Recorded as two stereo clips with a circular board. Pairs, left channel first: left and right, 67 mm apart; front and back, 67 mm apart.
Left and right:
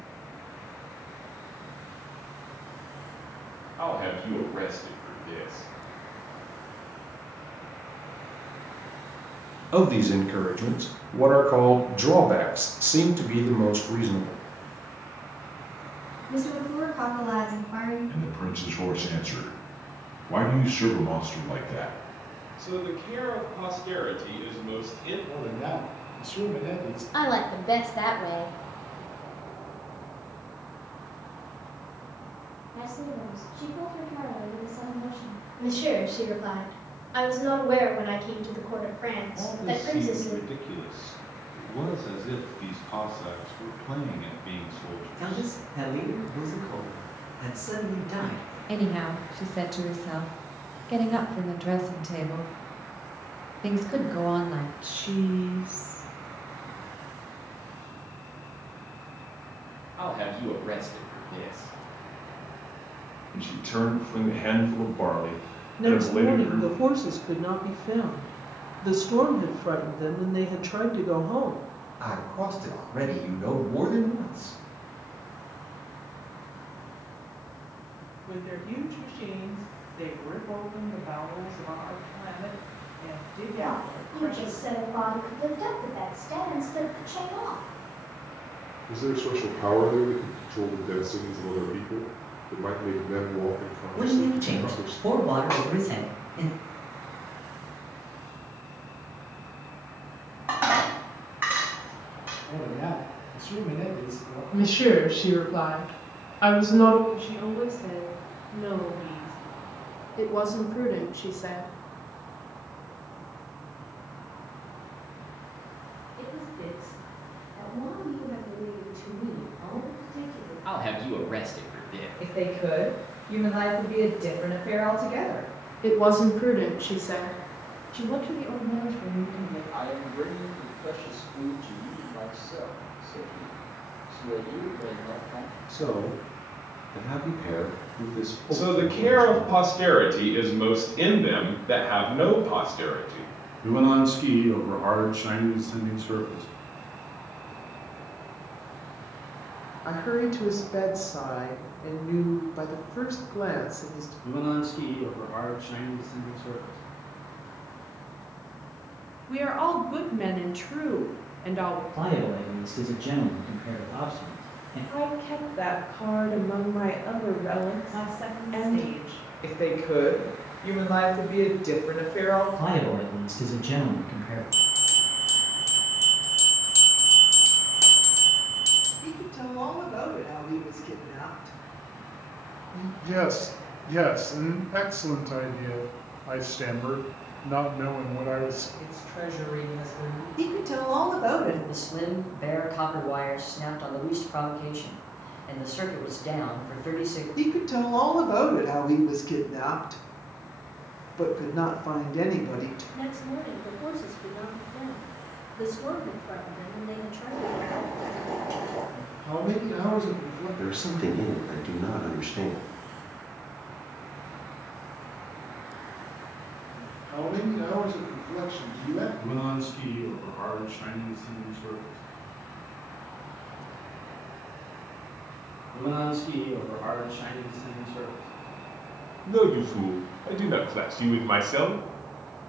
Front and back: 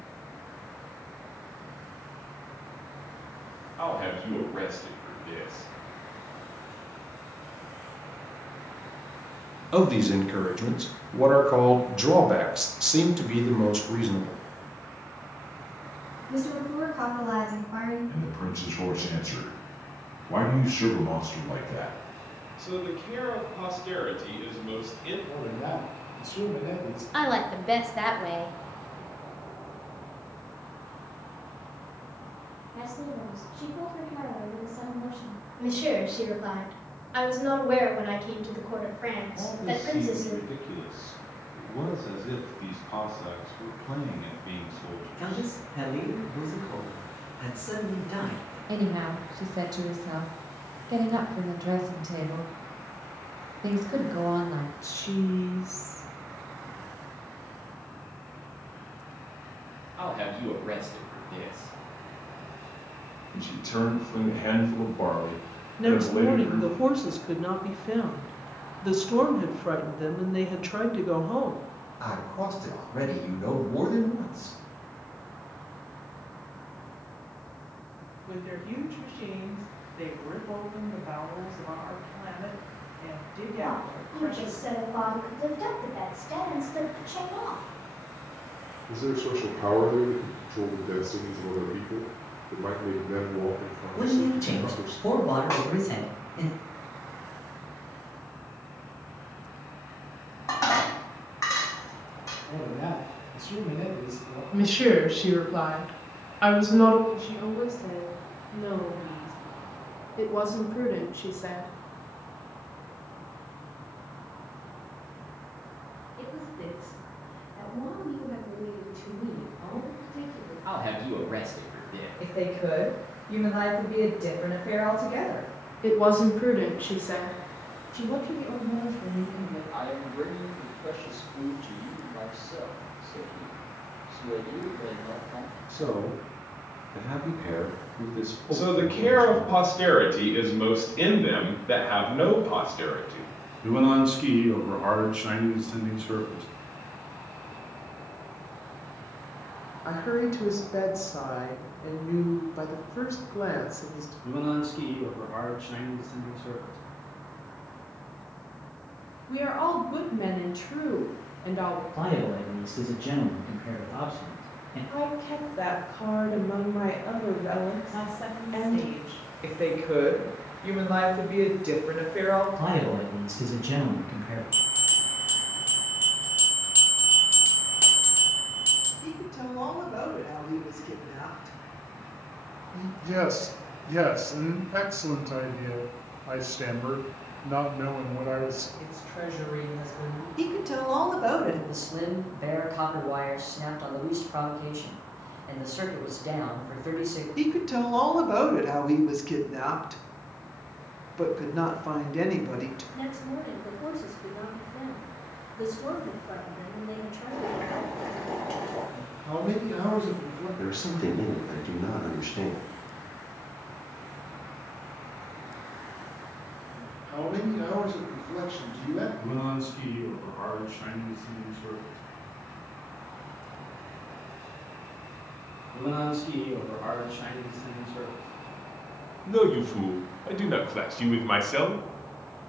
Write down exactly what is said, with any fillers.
I'll have you arrested for this. Of these encouragements, what are called drawbacks seem to be the most reasonable. Mister LaFleur caught the lad's inquiry. And the prince's horse answered, "Why do you serve a monster like that?" So the care of posterity is most in... More than that, Monsieur Menendez... I like them best that way. As they rose, she pulled her hair with a sudden motion. Monsieur, she replied, I was not aware when I came to the court of France All that princes seemed ridiculous. It was as if these Cossacks were playing at being soldiers. Countess Helene Bouzikova had suddenly died. Anyhow, she said to herself, getting up from the dressing table, things couldn't go on like cheese. I'll have you arrested for this. And she turned to fling a handful of barley. Next morning, the horses could not be found. The storm had frightened them, and they had tried to go home. I've crossed it already, you know, more than once. With their huge machines, they rip open the bowels of our planet and dig out their precious... You just said a father could lift up the bedstead and slip the chain off. Was there a special power there that could control the destinies of other people? That might make men walk in front of William changed, poured water over his head, and... More than that, Monsieur Menendez... Monsieur, she replied, I was not... She always said, no, please. It wasn't prudent, she said. It was this, that while you have related to me all the particulars... I'll have you arrested for this. If they could, human life would be a different affair altogether. It wasn't prudent, she said. She went to the old man's room and lit. I am bringing the precious food to you myself, said he, so that you may not come. So, the happy pair with this... So the care of posterity is most in them that have no posterity. We went on ski over a hard, shiny, descending surface. I hurried to his bedside and knew by the first glance in his... We went on ski over a hard, shiny, descending surface. We are all good men and true, and all... Fido, at least, is a gentleman compared with obstinate. And I kept that card among my other relics. My second and stage. If they could, human life would be a different affair altogether. Fido, at least, is a gentleman compared with... He could tell all about it, how he was kidnapped. Yes, yes, an excellent idea, I stammered, not knowing what I was... Its treasury has been... He could tell all about it. The slim, bare copper wire snapped on the least provocation, and the circuit was down for thirty-six... He could tell all about it, how he was kidnapped, but could not find anybody to... Next morning, the horses could not be found. The storm had frightened them, and they had tried to go. How many hours of reflection? There's something in it I do not understand. How many hours of reflection do you have? We went on ski over hard, shiny, descending surface. We went on ski over hard, shiny, descending surface. No, you fool. I do not flatter you with myself.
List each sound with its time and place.
3.8 s a man speaking: 75° right, 1.9 m
9.7 s a man speaking: 105° right, 0.6 m
16.3 s a woman speaking: 140° right, 1.1 m
18.1 s a man speaking: 35° left, 1.3 m
22.6 s a man speaking: 95° right, 1.2 m
25.3 s a man speaking: 5° left, 0.9 m
27.1 s a woman speaking: 90° left, 0.5 m
32.7 s a woman speaking: 80° right, 1.6 m
35.6 s a woman speaking: 110° right, 1.4 m
39.4 s a man speaking: 40° left, 1.3 m
45.2 s a man speaking: 65° right, 1.5 m
48.7 s a woman speaking: straight behind, 0.7 m
54.8 s a woman speaking: 30° right, 0.6 m
60.0 s a man speaking: 110° right, 1.3 m
63.3 s a man speaking: 20° left, 0.9 m
65.8 s a woman speaking: 100° right, 0.5 m
72.0 s a man speaking: 35° right, 1.3 m
78.2 s a woman speaking: 110° right, 1.5 m
83.6 s a woman speaking: 105° right, 1.9 m
88.9 s a man speaking: 150° right, 0.6 m
94.0 s a man speaking: 40° right, 1.3 m
95.5 s a snare drum: 45° left, 0.9 m
100.5 s dishes clattering: 30° right, 0.7 m
102.5 s a man speaking: 35° left, 1.3 m
104.5 s a woman speaking: 90° left, 0.8 m
107.1 s a woman speaking: 30° right, 1.1 m
110.2 s a woman speaking: 50° left, 0.6 m
116.2 s a woman speaking: 65° right, 1.6 m
120.7 s a man speaking: 175° left, 0.5 m
122.2 s a woman speaking: 50° right, 1.0 m
125.8 s a woman speaking: 55° left, 0.7 m
127.9 s a woman speaking: 20° left, 0.9 m
129.7 s a man speaking: 90° right, 1.9 m
135.7 s a man speaking: 125° left, 1.0 m
138.5 s a man speaking: 60° right, 1.2 m
143.6 s a man speaking: 105° right, 0.7 m
149.8 s a woman speaking: 45° left, 0.7 m
154.2 s a man speaking: 70° left, 0.6 m
159.3 s a woman speaking: 5° right, 0.7 m
161.9 s a man speaking: 70° right, 0.7 m
164.9 s a woman speaking: 35° left, 0.8 m
167.9 s a woman speaking: 55° right, 1.2 m
169.4 s a woman speaking: 115° left, 0.9 m
172.6 s a man speaking: 135° left, 1.0 m
174.5 s a bell: 120° right, 0.7 m
179.0 s a woman speaking: 30° left, 1.0 m
182.7 s a man speaking: 135° right, 0.5 m
188.8 s a woman speaking: 55° right, 1.7 m
190.4 s a woman speaking: 100° right, 0.8 m
191.7 s a man speaking: 140° left, 0.9 m
197.4 s a woman speaking: 95° left, 0.6 m
202.9 s a woman speaking: 40° left, 0.9 m
207.3 s boiling: 80° right, 1.7 m
208.9 s a man speaking: 115° right, 1.6 m
210.6 s a man speaking: 20° right, 1.1 m
216.8 s a man speaking: 85° right, 1.7 m
219.2 s a man speaking: 45° left, 1.3 m
225.7 s a man speaking: 110° right, 2.0 m
229.3 s a man speaking: 85° right, 0.6 m